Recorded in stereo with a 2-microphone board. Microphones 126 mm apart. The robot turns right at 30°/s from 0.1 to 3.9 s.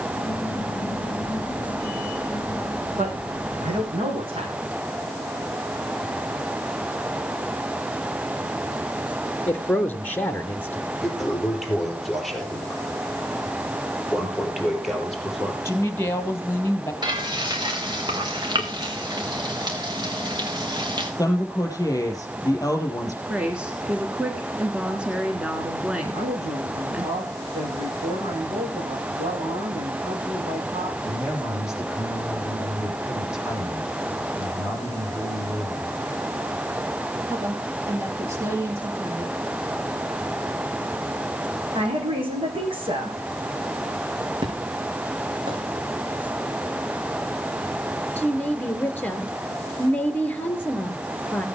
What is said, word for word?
But I don't know what's happening. It froze and shattered instantly. The gurgling toilet flushing. one point two eight gallons per foot. Jimmy Dale was leaning back. Some of the courtiers, the elder ones, Grace gave a quick, involuntary nod of blame. In their minds, the criminal was pretty tiny, and not even very little. And that could slowly and softly. I had reason to think so. You may be richer, maybe handsomer, but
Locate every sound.
3.0 s a man speaking: 70° right (ahead or behind), 7.5 m; by 4.6 s 45° right (ahead or behind), 7.5 m
9.5 s a man speaking: 15° left (ahead or behind), 1.6 m
11.0 s a toilet flushing: centre (ahead or behind), 4 m
15.7 s a woman speaking: 20° left (ahead or behind), 3 m
17.0 s frying: 35° right (ahead or behind), 3 m
21.2 s a woman speaking: 25° left (ahead or behind), 5.5 m
23.3 s a woman speaking: 10° right (ahead or behind), 1.7 m
26.1 s a man speaking: 60° right (ahead or behind), 8.5 m
31.1 s a man speaking: 5° right (ahead or behind), 5.5 m
37.3 s a woman speaking: 20° right (ahead or behind), 5 m
41.7 s a woman speaking: 45° right (ahead or behind), 8 m
44.4 s an explosion: 40° right (ahead or behind), 5.5 m
48.2 s a woman speaking: 15° left (ahead or behind), 2.0 m